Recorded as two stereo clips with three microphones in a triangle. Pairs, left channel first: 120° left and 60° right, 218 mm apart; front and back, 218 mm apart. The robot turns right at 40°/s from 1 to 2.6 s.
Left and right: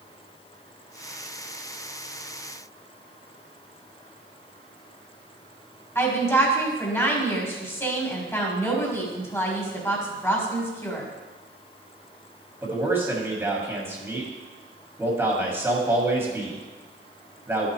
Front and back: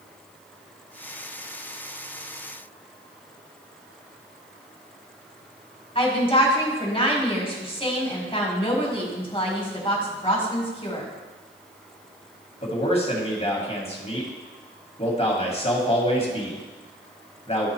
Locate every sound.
6.0 s a woman speaking: 45° left, 1.9 m
12.6 s a man speaking: 10° left, 1.7 m